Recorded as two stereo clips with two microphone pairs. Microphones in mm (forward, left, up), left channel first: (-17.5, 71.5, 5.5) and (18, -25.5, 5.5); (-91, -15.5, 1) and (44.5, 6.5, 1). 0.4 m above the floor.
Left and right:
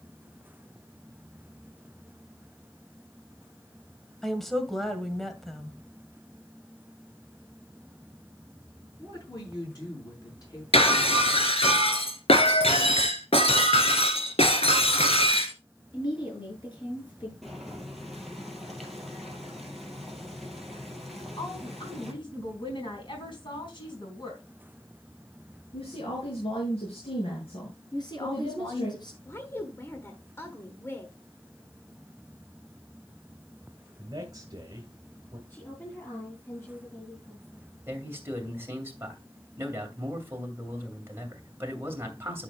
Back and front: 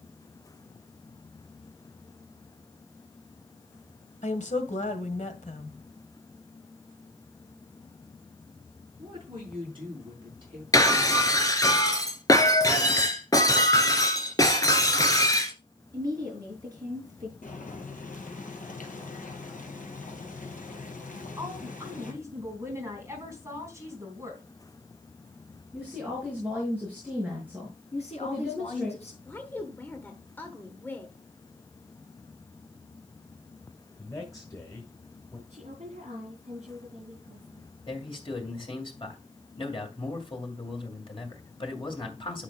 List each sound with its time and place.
4.2 s a woman speaking: 165° right, 1.7 m
9.0 s a woman speaking: 60° left, 6 m
10.7 s breaking glass: 125° left, 1.8 m
15.9 s a woman speaking: 70° left, 6 m
17.4 s boiling: 160° right, 2.5 m
21.1 s a woman speaking: 75° left, 4 m
25.7 s a woman speaking: 85° left, 5 m
27.9 s a woman speaking: 155° left, 4 m
29.2 s a woman speaking: 135° left, 1.4 m
34.0 s a man speaking: 110° right, 2 m
35.5 s a woman speaking: 45° left, 7.5 m
37.9 s a man speaking: 130° right, 2.5 m